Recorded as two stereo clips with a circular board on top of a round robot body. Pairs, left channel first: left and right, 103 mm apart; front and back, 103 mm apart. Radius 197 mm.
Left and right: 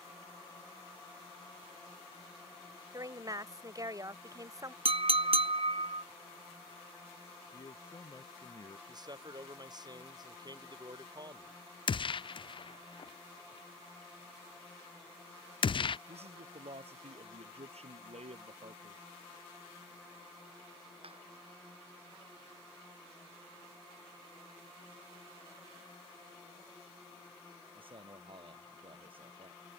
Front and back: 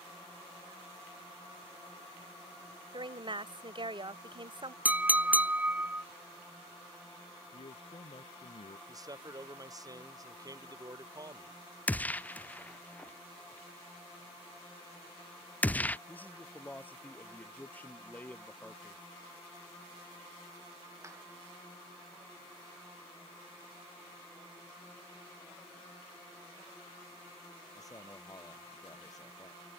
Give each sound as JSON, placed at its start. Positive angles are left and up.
{"t": 2.9, "sound": "a woman speaking", "azimuth_deg": -145}
{"t": 4.8, "sound": "a clink", "azimuth_deg": -105}
{"t": 7.5, "sound": "a man speaking", "azimuth_deg": 35}
{"t": 8.9, "sound": "a man speaking", "azimuth_deg": -130}
{"t": 11.9, "sound": "a gunshot", "azimuth_deg": 70}
{"t": 16.1, "sound": "a man speaking", "azimuth_deg": -75}
{"t": 21.0, "sound": "a clap", "azimuth_deg": -115}
{"t": 27.7, "sound": "a man speaking", "azimuth_deg": -55}